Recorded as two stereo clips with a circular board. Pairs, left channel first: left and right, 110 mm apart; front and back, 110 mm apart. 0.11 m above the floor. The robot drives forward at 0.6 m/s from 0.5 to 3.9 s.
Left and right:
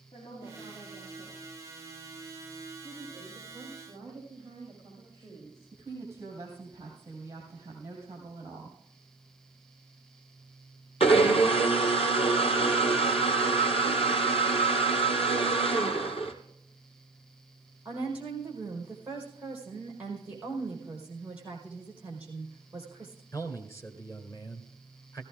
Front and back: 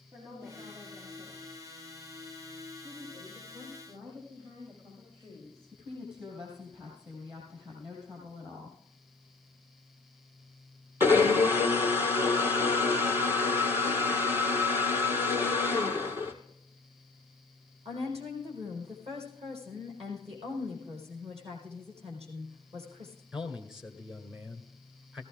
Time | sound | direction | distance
0.1 | a woman speaking | 125° left | 5.5 m
2.8 | a woman speaking | 150° right | 6 m
5.7 | a woman speaking | 150° right | 4 m
11.0 | a blender | 110° left | 1.9 m
17.9 | a woman speaking | 165° right | 4.5 m
23.3 | a man speaking | 105° left | 1.3 m